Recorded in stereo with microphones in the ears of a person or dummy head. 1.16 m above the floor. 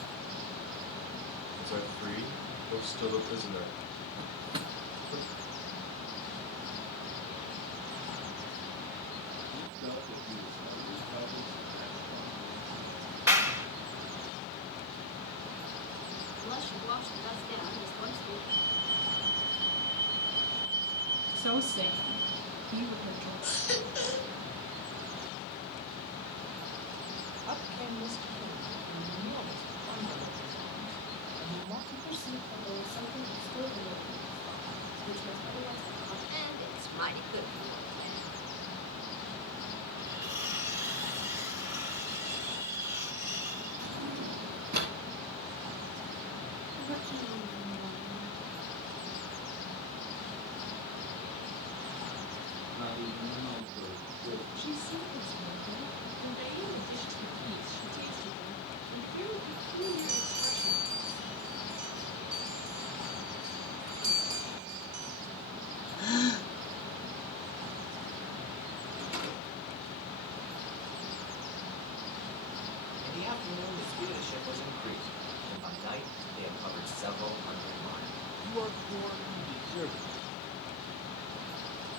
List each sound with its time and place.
1.6 s a man speaking: 70° right (ahead or behind), 9.5 m
4.2 s a drawer: 25° right (ahead or behind), 1.1 m
9.5 s a man speaking: 70° right (ahead or behind), 5.5 m
13.3 s a clap: 15° right (ahead or behind), 1.4 m
16.4 s a woman speaking: 30° left (ahead or behind), 3.5 m
18.5 s a fire alarm: 25° right (ahead or behind), 8 m
21.4 s a woman speaking: 85° right, 1.5 m
23.4 s a baby crying: 5° left (ahead or behind), 7 m
27.5 s a woman speaking: 30° right (ahead or behind), 2.5 m
31.9 s a woman speaking: 5° right (ahead or behind), 5.5 m
36.3 s a woman speaking: 80° right, 1.8 m
40.0 s cutlery clinking: 15° right (ahead or behind), 1.1 m
43.8 s a drawer: 50° right (ahead or behind), 1.4 m
46.8 s a woman speaking: 60° right (ahead or behind), 3 m
52.7 s a man speaking: 55° right (ahead or behind), 4 m
54.5 s a woman speaking: 25° right (ahead or behind), 10 m
56.2 s a woman speaking: 50° right (ahead or behind), 9 m
59.8 s a chime: 75° right (ahead or behind), 5 m
66.0 s a gasp: 20° left (ahead or behind), 0.7 m
68.9 s a rattle: 10° right (ahead or behind), 8 m
73.0 s a man speaking: 25° right (ahead or behind), 4.5 m
78.4 s a man speaking: centre (ahead or behind), 1.1 m